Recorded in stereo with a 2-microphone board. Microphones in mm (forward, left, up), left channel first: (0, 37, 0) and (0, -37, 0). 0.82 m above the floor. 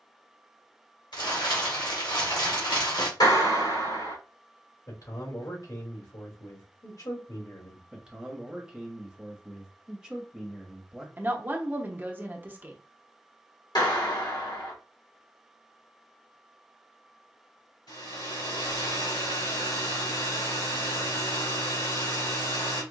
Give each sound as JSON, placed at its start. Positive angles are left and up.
{"t": 1.1, "sound": "crumpling", "side_deg": 80, "distance_m": 1.8}
{"t": 3.2, "sound": "a clap", "side_deg": 70, "distance_m": 2.5}
{"t": 4.9, "sound": "a man speaking", "side_deg": 60, "distance_m": 2.5}
{"t": 7.9, "sound": "a man speaking", "side_deg": -10, "distance_m": 1.3}
{"t": 11.2, "sound": "a woman speaking", "side_deg": -25, "distance_m": 0.9}
{"t": 13.8, "sound": "a clap", "side_deg": 75, "distance_m": 1.5}
{"t": 17.9, "sound": "a hair dryer", "side_deg": 75, "distance_m": 2.5}